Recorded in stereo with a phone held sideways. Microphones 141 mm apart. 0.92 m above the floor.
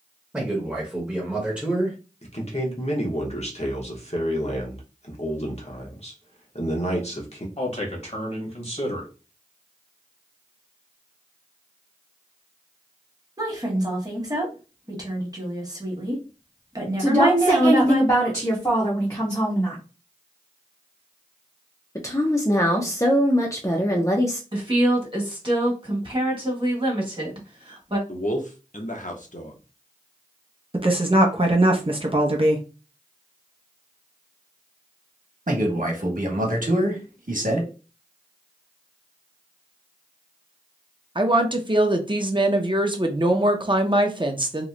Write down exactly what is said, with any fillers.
My good wife will be a mother to her. It contained many wondrous tales of fairyland and olden times, and the knights of King... I'll take a turn and consider it. My friends all think so, returned Julia sweetly. But never so mind don't say anything about... about it to your father when he comes home tonight. But Tom was now so much better, and Letty's... The field is still comparatively limited, but... The wolf and the house dog. But this is not quite enough, Mister Balderby. My good wife will be a mother to her, he said. I want to feel that these men of yours would no more climb my fence than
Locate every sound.
0.3 s a man speaking: 5° right (ahead or behind), 1.2 m
2.2 s a man speaking: 50° left (ahead or behind), 1.0 m
7.6 s a man speaking: 50° left (ahead or behind), 1.3 m
13.4 s a woman speaking: 25° right (ahead or behind), 1.3 m
17.0 s a woman speaking: 25° left (ahead or behind), 1.2 m
21.9 s a woman speaking: 20° left (ahead or behind), 0.6 m
24.5 s a woman speaking: 35° right (ahead or behind), 1.5 m
28.1 s a man speaking: 65° left (ahead or behind), 0.8 m
30.7 s a woman speaking: 40° right (ahead or behind), 0.6 m
35.5 s a man speaking: 75° right (ahead or behind), 1.1 m
41.1 s a woman speaking: 35° right (ahead or behind), 0.6 m